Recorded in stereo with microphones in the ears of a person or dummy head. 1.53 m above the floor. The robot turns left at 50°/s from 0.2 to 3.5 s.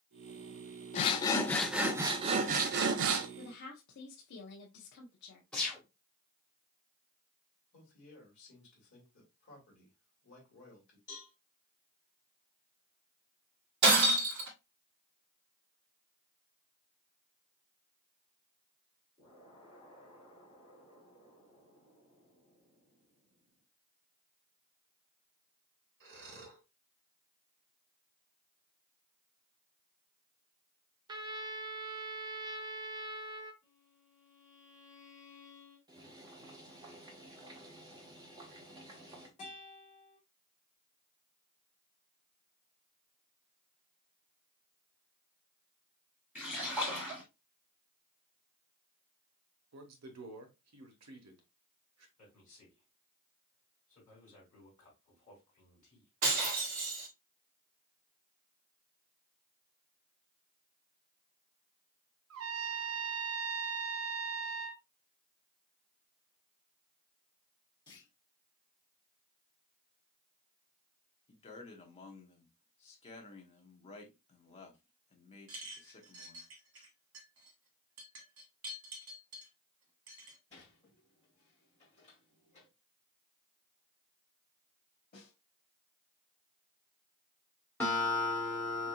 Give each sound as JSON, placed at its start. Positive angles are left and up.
{"t": 0.9, "sound": "sawing", "azimuth_deg": 35, "distance_m": 0.6}
{"t": 3.4, "sound": "a woman speaking", "side_deg": 55, "distance_m": 1.0}
{"t": 5.5, "sound": "a gunshot", "side_deg": 5, "distance_m": 1.3}
{"t": 7.7, "sound": "a man speaking", "side_deg": 60, "distance_m": 2.5}
{"t": 11.1, "sound": "a cowbell", "side_deg": 40, "distance_m": 3.5}
{"t": 13.8, "sound": "breaking glass", "side_deg": -65, "distance_m": 1.9}
{"t": 19.2, "sound": "an explosion", "side_deg": 30, "distance_m": 3.5}
{"t": 26.0, "sound": "breathing", "side_deg": -65, "distance_m": 2.0}
{"t": 31.1, "sound": "a trumpet", "side_deg": -20, "distance_m": 0.6}
{"t": 33.6, "sound": "a violin", "side_deg": 40, "distance_m": 3.5}
{"t": 35.9, "sound": "boiling", "side_deg": -20, "distance_m": 1.1}
{"t": 39.4, "sound": "a guitar", "side_deg": 35, "distance_m": 2.5}
{"t": 46.4, "sound": "a splash", "side_deg": -10, "distance_m": 1.8}
{"t": 49.7, "sound": "a man speaking", "side_deg": -75, "distance_m": 1.2}
{"t": 52.2, "sound": "a man speaking", "side_deg": 40, "distance_m": 3.0}
{"t": 56.2, "sound": "breaking glass", "side_deg": -45, "distance_m": 1.7}
{"t": 62.3, "sound": "a trumpet", "side_deg": -70, "distance_m": 0.5}
{"t": 67.9, "sound": "a clunk", "side_deg": 25, "distance_m": 0.9}
{"t": 71.3, "sound": "a man speaking", "side_deg": 35, "distance_m": 1.0}
{"t": 75.5, "sound": "a clink", "side_deg": -70, "distance_m": 1.7}
{"t": 80.5, "sound": "a sliding door", "side_deg": 35, "distance_m": 3.0}
{"t": 85.1, "sound": "a snare drum", "side_deg": 50, "distance_m": 3.0}
{"t": 87.8, "sound": "a guitar", "side_deg": 10, "distance_m": 1.3}